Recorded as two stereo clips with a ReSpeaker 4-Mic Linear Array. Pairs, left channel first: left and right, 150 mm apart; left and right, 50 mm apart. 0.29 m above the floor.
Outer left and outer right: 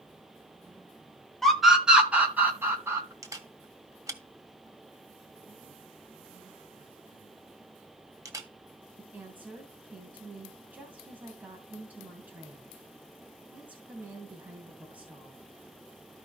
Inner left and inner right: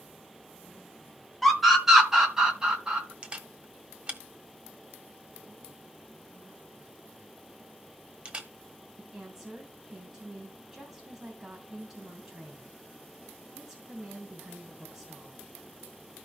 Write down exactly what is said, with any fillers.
The answer came to me just as I got into my train. It's the man behind the bookstall.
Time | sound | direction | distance
1.4 | a scream | centre (ahead or behind) | 2 m
3.2 | a camera shutter | 20° right (ahead or behind) | 1.5 m
9.0 | a woman speaking | 10° right (ahead or behind) | 2.5 m